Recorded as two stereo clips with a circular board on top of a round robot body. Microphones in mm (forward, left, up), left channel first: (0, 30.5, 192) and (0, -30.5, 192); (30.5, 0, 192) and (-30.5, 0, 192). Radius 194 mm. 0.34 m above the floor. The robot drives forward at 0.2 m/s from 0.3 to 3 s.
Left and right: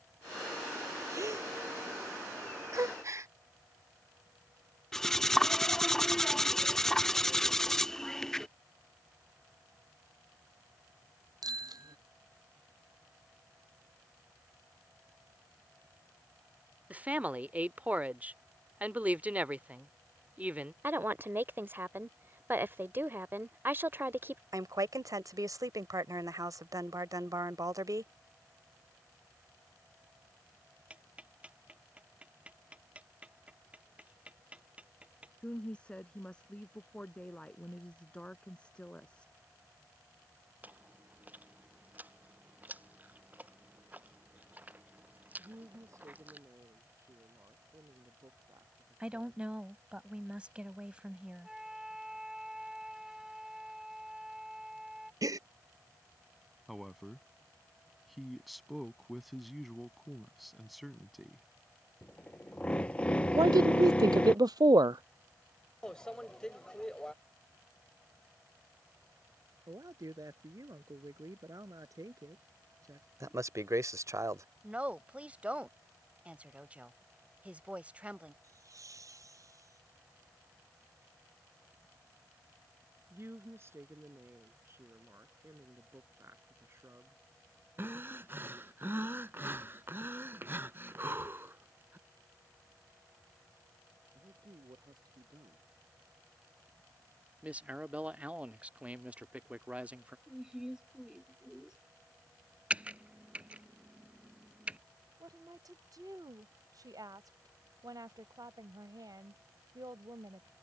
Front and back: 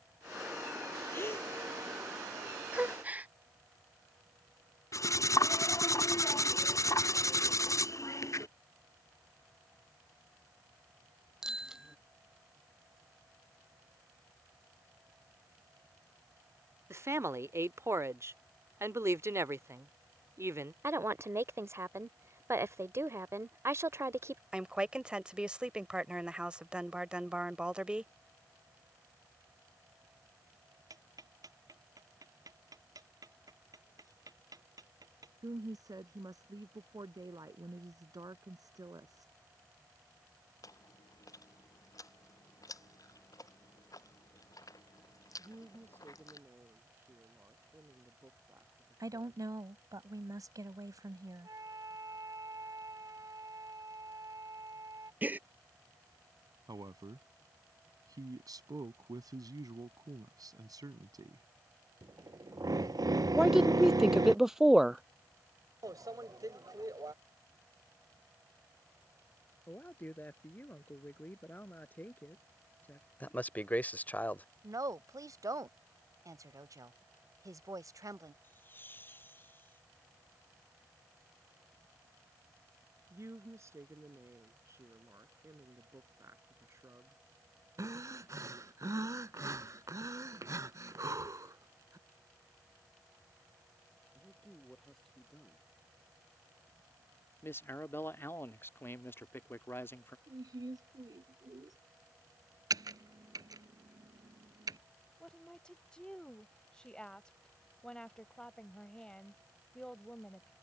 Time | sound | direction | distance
1.1 | a gasp | 50° right | ?
2.7 | a gasp | 115° right | ?
4.9 | cutlery clinking | 10° left | ?
11.4 | a bicycle bell | 100° right | ?
16.9 | a man speaking | 150° right | ?
20.8 | a woman speaking | 145° right | ?
24.5 | a woman speaking | 105° right | ?
30.9 | ticking | 160° right | ?
35.4 | a woman speaking | 165° left | ?
40.6 | chewing | 25° right | ?
45.4 | a woman speaking | 130° right | ?
49.0 | a woman speaking | 165° right | ?
51.4 | a flute | 170° right | ?
55.2 | a gasp | 120° right | ?
56.7 | a man speaking | straight behind | ?
62.0 | a drill | 160° left | ?
63.4 | a woman speaking | 100° right | ?
65.8 | a microwave | 165° left | ?
69.7 | a man speaking | 65° right | ?
73.2 | a man speaking | 60° right | ?
74.6 | a woman speaking | 160° right | ?
78.4 | laughter | 60° right | ?
83.1 | a woman speaking | 140° right | ?
87.8 | breathing | 145° right | ?
94.2 | a man speaking | 85° right | ?
97.4 | a man speaking | 30° right | ?
100.3 | a woman speaking | 170° right | ?
102.7 | typing on a keyboard | 160° right | ?
105.2 | a woman speaking | 75° right | ?